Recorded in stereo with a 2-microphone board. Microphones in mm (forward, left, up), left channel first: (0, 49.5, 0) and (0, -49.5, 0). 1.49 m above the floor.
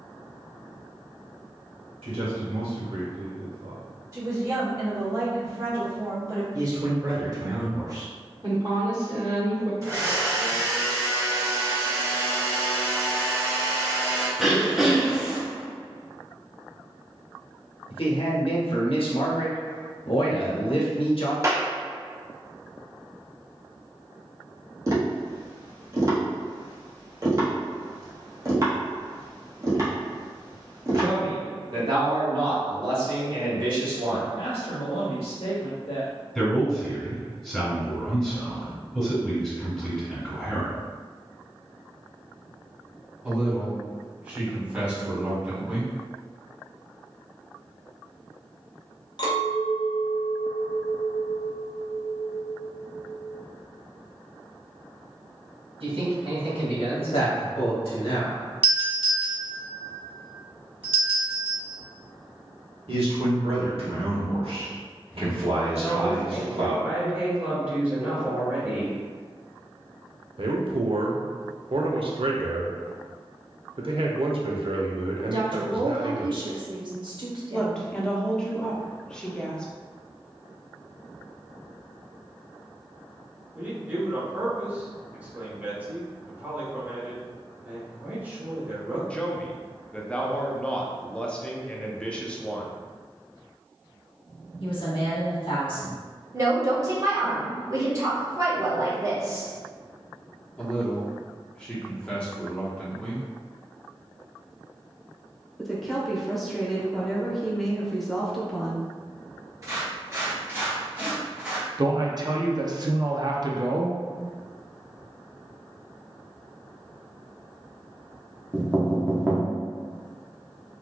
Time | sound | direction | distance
2.0 | a man speaking | 75° right (ahead or behind) | 1.5 m
4.1 | a woman speaking | 35° right (ahead or behind) | 1.0 m
6.5 | a man speaking | 40° right (ahead or behind) | 1.6 m
8.4 | a woman speaking | 45° right (ahead or behind) | 1.6 m
9.8 | a blender | 35° right (ahead or behind) | 1.6 m
14.4 | throat clearing | 5° right (ahead or behind) | 0.8 m
17.9 | a man speaking | 65° left (ahead or behind) | 0.9 m
21.4 | a clap | 30° right (ahead or behind) | 0.7 m
24.9 | tapping | 35° right (ahead or behind) | 1.2 m
31.0 | a man speaking | 55° right (ahead or behind) | 1.8 m
34.4 | a man speaking | 80° left | 0.9 m
36.4 | a man speaking | centre (ahead or behind) | 1.9 m
43.2 | a man speaking | 15° right (ahead or behind) | 2.0 m
49.2 | a clink | 55° left (ahead or behind) | 1.5 m
55.8 | a man speaking | 80° right | 1.9 m
57.1 | a man speaking | 85° left | 1.1 m
58.6 | a doorbell | 75° right (ahead or behind) | 1.4 m
62.9 | a man speaking | 85° right | 1.5 m
65.8 | a woman speaking | 15° right (ahead or behind) | 1.9 m
70.4 | a man speaking | 65° right (ahead or behind) | 0.7 m
75.3 | a woman speaking | 55° right (ahead or behind) | 0.9 m
77.5 | a woman speaking | 10° left (ahead or behind) | 0.8 m
83.5 | a man speaking | 15° right (ahead or behind) | 1.1 m
89.1 | a man speaking | 10° left (ahead or behind) | 0.6 m
94.6 | a woman speaking | 60° left (ahead or behind) | 1.6 m
96.3 | a woman speaking | 35° right (ahead or behind) | 1.2 m
100.6 | a man speaking | 10° left (ahead or behind) | 1.1 m
105.6 | a woman speaking | centre (ahead or behind) | 1.1 m
109.6 | footsteps | 35° right (ahead or behind) | 1.7 m
111.8 | a man speaking | 45° right (ahead or behind) | 0.6 m
118.5 | knocking | 20° right (ahead or behind) | 0.8 m